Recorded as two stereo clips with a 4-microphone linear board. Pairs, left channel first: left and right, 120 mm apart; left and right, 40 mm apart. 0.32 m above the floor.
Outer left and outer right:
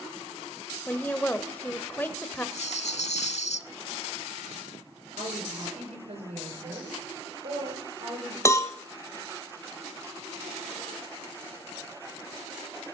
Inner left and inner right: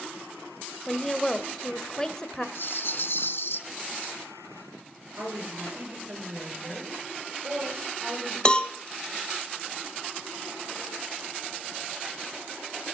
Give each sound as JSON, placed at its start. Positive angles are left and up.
{"t": 0.9, "sound": "a woman speaking", "side_deg": 15, "distance_m": 0.9}
{"t": 2.5, "sound": "a rattle", "side_deg": 65, "distance_m": 0.6}
{"t": 5.2, "sound": "a woman speaking", "side_deg": -55, "distance_m": 6.5}
{"t": 8.4, "sound": "a cowbell", "side_deg": 25, "distance_m": 1.0}